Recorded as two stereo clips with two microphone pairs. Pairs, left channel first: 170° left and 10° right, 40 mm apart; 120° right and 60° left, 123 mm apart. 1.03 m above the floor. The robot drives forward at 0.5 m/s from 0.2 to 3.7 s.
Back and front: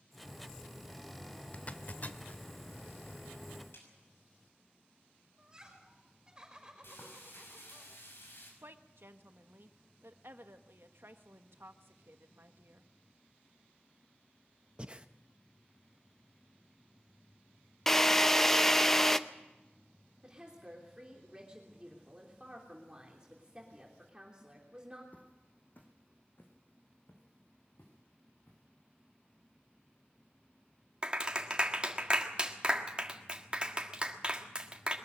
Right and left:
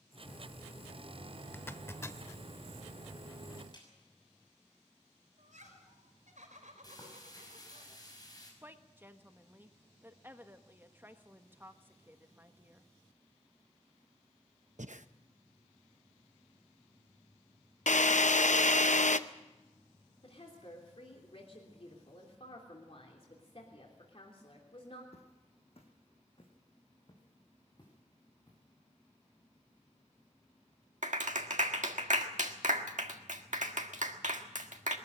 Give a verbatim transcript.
Quite gentlemanly, but evidently a trifle intoxicated, my dear. But Hesper, free, rich, and beautiful, and far from wise, with Sepia for counselor, was not...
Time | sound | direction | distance
1.5 | a zipper | straight behind | 0.8 m
3.7 | a snare drum | 175° right | 6.5 m
5.4 | laughter | 55° left | 5 m
6.8 | frying | straight behind | 5.5 m
8.6 | a woman speaking | 10° right | 1.4 m
14.8 | breathing | 50° left | 0.7 m
17.9 | a drill | 110° right | 0.7 m
20.2 | a woman speaking | 80° right | 3 m
25.1 | footsteps | 145° right | 3.5 m
31.0 | a clap | 50° left | 1.6 m